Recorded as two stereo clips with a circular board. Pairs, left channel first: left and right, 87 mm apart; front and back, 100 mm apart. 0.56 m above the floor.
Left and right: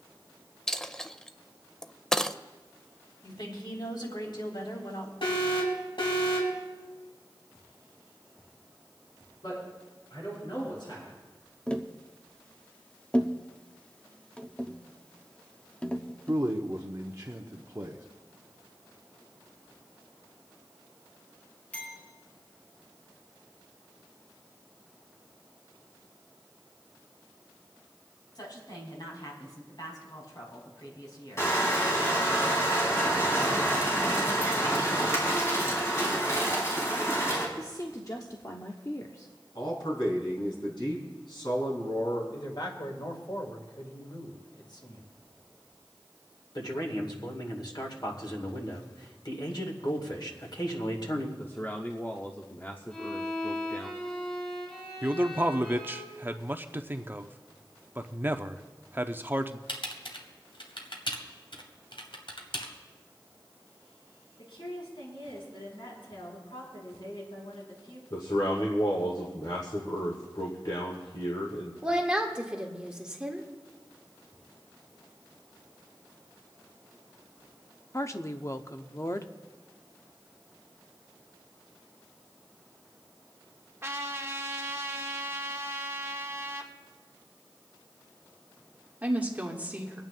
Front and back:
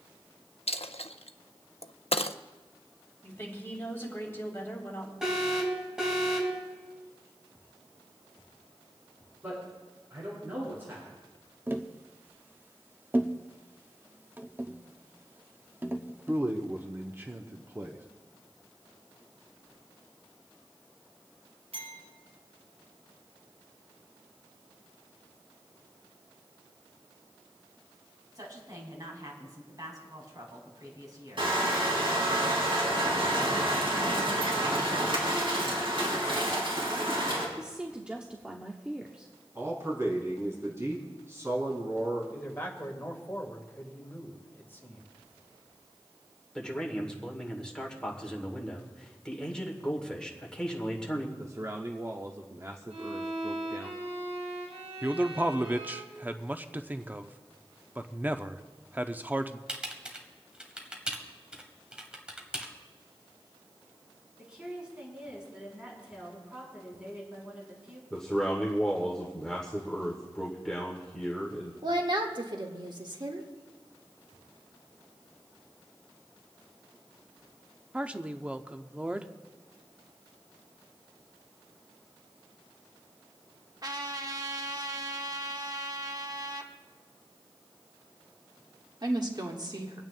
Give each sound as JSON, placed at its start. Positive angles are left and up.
{"t": 0.7, "sound": "a dropped coin", "azimuth_deg": 5, "distance_m": 0.5}
{"t": 3.2, "sound": "a woman speaking", "azimuth_deg": 65, "distance_m": 4.0}
{"t": 5.2, "sound": "an alarm", "azimuth_deg": 95, "distance_m": 4.0}
{"t": 9.4, "sound": "a man speaking", "azimuth_deg": 110, "distance_m": 8.0}
{"t": 11.7, "sound": "tapping", "azimuth_deg": 145, "distance_m": 0.8}
{"t": 16.3, "sound": "a man speaking", "azimuth_deg": -125, "distance_m": 0.9}
{"t": 21.7, "sound": "a clink", "azimuth_deg": 165, "distance_m": 7.5}
{"t": 28.4, "sound": "a woman speaking", "azimuth_deg": 130, "distance_m": 4.0}
{"t": 31.4, "sound": "crushing", "azimuth_deg": 145, "distance_m": 4.5}
{"t": 37.6, "sound": "a woman speaking", "azimuth_deg": 105, "distance_m": 1.0}
{"t": 39.5, "sound": "a man speaking", "azimuth_deg": 115, "distance_m": 4.5}
{"t": 42.3, "sound": "a man speaking", "azimuth_deg": 65, "distance_m": 2.5}
{"t": 46.5, "sound": "a man speaking", "azimuth_deg": 80, "distance_m": 2.0}
{"t": 51.4, "sound": "a man speaking", "azimuth_deg": 140, "distance_m": 0.9}
{"t": 52.9, "sound": "a violin", "azimuth_deg": 170, "distance_m": 5.0}
{"t": 55.0, "sound": "a man speaking", "azimuth_deg": -125, "distance_m": 0.6}
{"t": 59.7, "sound": "typing on a keyboard", "azimuth_deg": 100, "distance_m": 1.7}
{"t": 64.4, "sound": "a woman speaking", "azimuth_deg": 100, "distance_m": 6.5}
{"t": 68.1, "sound": "a man speaking", "azimuth_deg": 85, "distance_m": 1.5}
{"t": 71.8, "sound": "a woman speaking", "azimuth_deg": -165, "distance_m": 1.6}
{"t": 77.9, "sound": "a woman speaking", "azimuth_deg": 110, "distance_m": 0.7}
{"t": 83.8, "sound": "a trumpet", "azimuth_deg": -140, "distance_m": 1.1}
{"t": 89.0, "sound": "a woman speaking", "azimuth_deg": -155, "distance_m": 1.7}